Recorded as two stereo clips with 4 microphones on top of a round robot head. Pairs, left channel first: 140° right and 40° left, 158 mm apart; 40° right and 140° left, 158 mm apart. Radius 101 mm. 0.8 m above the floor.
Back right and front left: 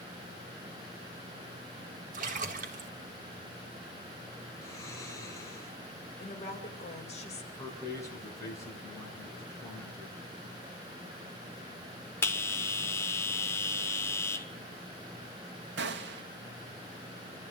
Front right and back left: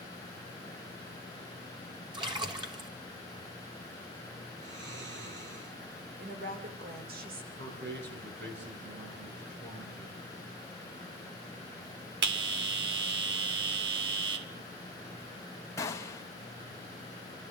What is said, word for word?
In a rapid glance, she said, her face with the face of the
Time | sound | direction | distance
2.1 | a splash | 80° left | 2.5 m
4.6 | snoring | 145° left | 4.5 m
6.2 | a woman speaking | 170° left | 4 m
7.6 | a man speaking | 145° left | 9 m
12.2 | a bell | 145° left | 1.9 m
15.8 | a gunshot | 30° left | 1.1 m